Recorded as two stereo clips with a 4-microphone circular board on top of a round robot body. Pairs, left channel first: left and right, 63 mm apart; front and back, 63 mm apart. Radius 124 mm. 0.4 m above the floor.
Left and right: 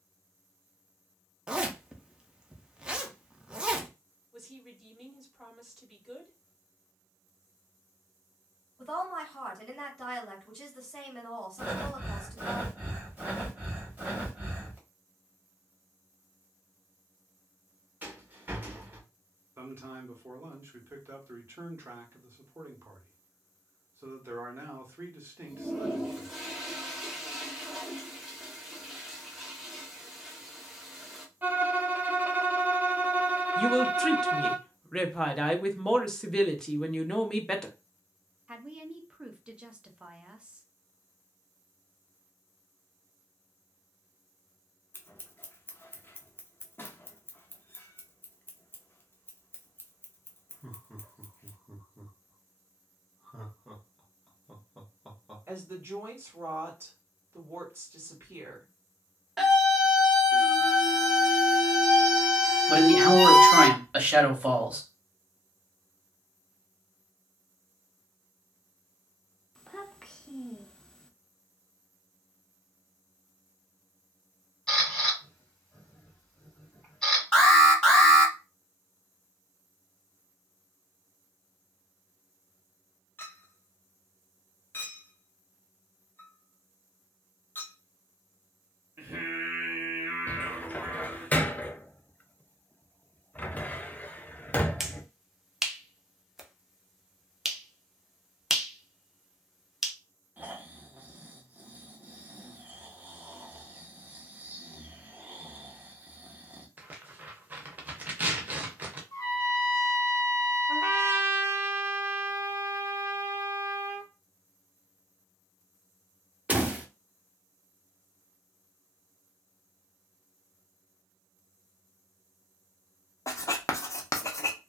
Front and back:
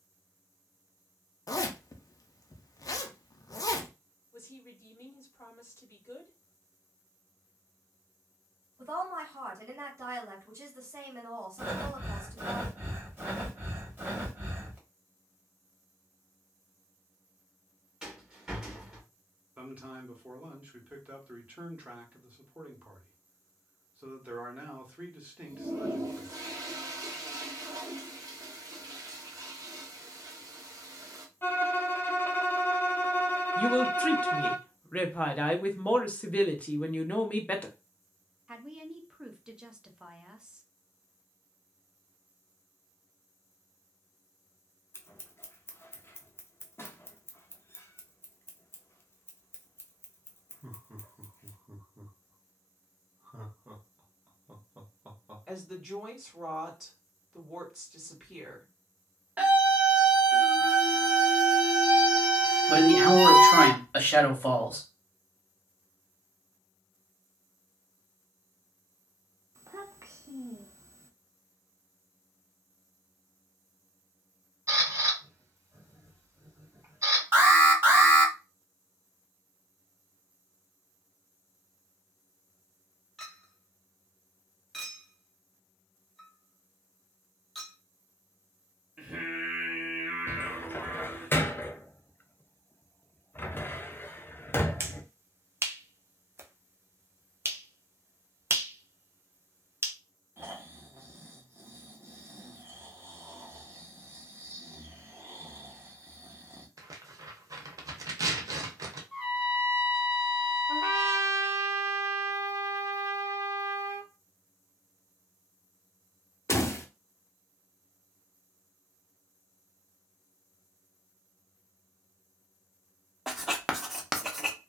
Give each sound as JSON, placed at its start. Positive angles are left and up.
{"t": 1.5, "sound": "a zipper", "azimuth_deg": -15, "distance_m": 0.5}
{"t": 4.3, "sound": "a woman speaking", "azimuth_deg": -10, "distance_m": 1.4}
{"t": 8.8, "sound": "a woman speaking", "azimuth_deg": 165, "distance_m": 1.8}
{"t": 11.6, "sound": "breathing", "azimuth_deg": -140, "distance_m": 1.5}
{"t": 18.0, "sound": "a rattle", "azimuth_deg": -115, "distance_m": 1.5}
{"t": 19.6, "sound": "a man speaking", "azimuth_deg": -125, "distance_m": 1.1}
{"t": 25.5, "sound": "a toilet flushing", "azimuth_deg": -175, "distance_m": 0.9}
{"t": 31.4, "sound": "a violin", "azimuth_deg": -40, "distance_m": 0.6}
{"t": 33.6, "sound": "a woman speaking", "azimuth_deg": 25, "distance_m": 0.8}
{"t": 38.5, "sound": "a woman speaking", "azimuth_deg": -125, "distance_m": 0.8}
{"t": 44.9, "sound": "scissors", "azimuth_deg": 40, "distance_m": 0.7}
{"t": 50.6, "sound": "laughter", "azimuth_deg": 180, "distance_m": 0.9}
{"t": 55.5, "sound": "a woman speaking", "azimuth_deg": -90, "distance_m": 1.7}
{"t": 59.4, "sound": "a scream", "azimuth_deg": -175, "distance_m": 0.9}
{"t": 62.7, "sound": "a man speaking", "azimuth_deg": -35, "distance_m": 1.2}
{"t": 69.5, "sound": "a child speaking", "azimuth_deg": 170, "distance_m": 0.6}
{"t": 74.7, "sound": "a camera shutter", "azimuth_deg": 165, "distance_m": 1.8}
{"t": 77.3, "sound": "an alarm", "azimuth_deg": 160, "distance_m": 2.5}
{"t": 83.2, "sound": "a clink", "azimuth_deg": 80, "distance_m": 0.9}
{"t": 89.0, "sound": "singing", "azimuth_deg": -120, "distance_m": 1.4}
{"t": 90.3, "sound": "a cupboard door", "azimuth_deg": 35, "distance_m": 0.6}
{"t": 94.8, "sound": "a finger snap", "azimuth_deg": -175, "distance_m": 0.7}
{"t": 100.4, "sound": "snoring", "azimuth_deg": -145, "distance_m": 0.9}
{"t": 106.8, "sound": "tearing paper", "azimuth_deg": -155, "distance_m": 0.6}
{"t": 109.1, "sound": "a trumpet", "azimuth_deg": 100, "distance_m": 1.3}
{"t": 110.7, "sound": "a trumpet", "azimuth_deg": -140, "distance_m": 0.5}
{"t": 116.5, "sound": "a door slam", "azimuth_deg": -30, "distance_m": 0.7}
{"t": 123.3, "sound": "writing", "azimuth_deg": 95, "distance_m": 0.6}